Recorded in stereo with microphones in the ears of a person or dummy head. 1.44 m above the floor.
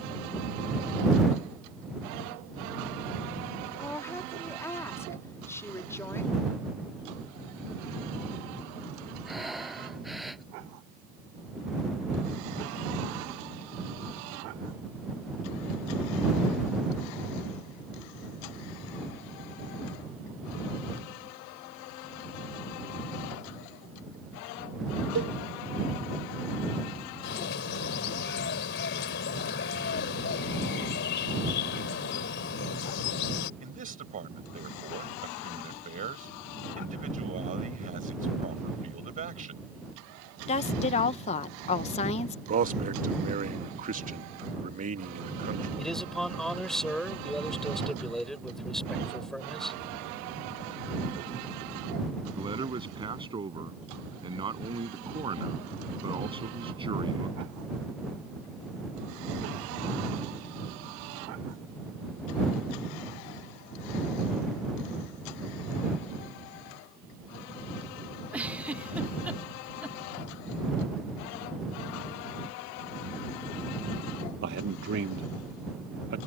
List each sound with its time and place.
3.8 s a woman speaking: 20° left (ahead or behind)
9.2 s breathing: centre (ahead or behind)
25.1 s a cowbell: 75° right (ahead or behind)
27.2 s a bird: 65° left (ahead or behind)
33.6 s a man speaking: 40° right (ahead or behind)
40.5 s a woman speaking: 40° left (ahead or behind)
42.5 s a man speaking: 40° right (ahead or behind)
45.8 s a man speaking: centre (ahead or behind)
52.4 s a man speaking: 25° right (ahead or behind)
68.3 s a giggle: 5° right (ahead or behind)
74.4 s a man speaking: 60° right (ahead or behind)